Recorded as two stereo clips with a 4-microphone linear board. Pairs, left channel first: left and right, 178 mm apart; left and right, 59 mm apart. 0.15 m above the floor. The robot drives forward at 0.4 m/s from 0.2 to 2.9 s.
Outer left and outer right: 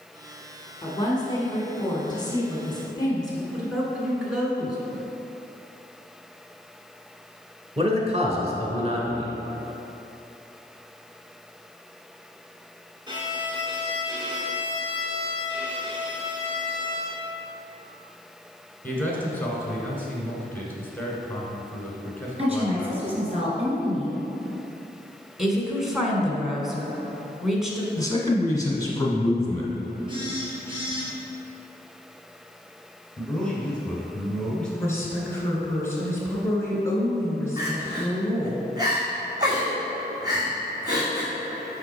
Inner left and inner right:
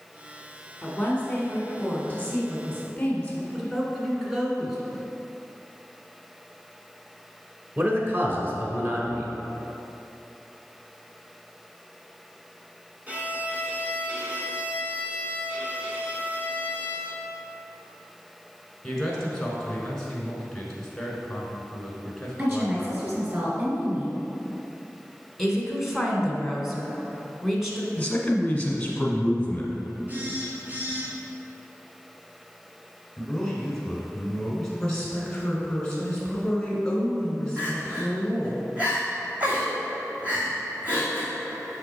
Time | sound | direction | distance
0.8 | a woman speaking | 25° left (ahead or behind) | 1.4 m
3.5 | a man speaking | 5° right (ahead or behind) | 1.7 m
7.8 | a man speaking | 35° right (ahead or behind) | 1.2 m
13.1 | a violin | 25° right (ahead or behind) | 1.3 m
18.8 | a man speaking | 10° left (ahead or behind) | 1.5 m
22.4 | a woman speaking | 35° right (ahead or behind) | 1.9 m
25.4 | a woman speaking | centre (ahead or behind) | 1.1 m
28.0 | a man speaking | 20° left (ahead or behind) | 1.1 m
30.1 | a phone buzzing | 30° right (ahead or behind) | 1.3 m
33.2 | a man speaking | 5° left (ahead or behind) | 1.5 m
34.8 | a woman speaking | 15° left (ahead or behind) | 1.7 m
37.6 | crying | 20° right (ahead or behind) | 1.8 m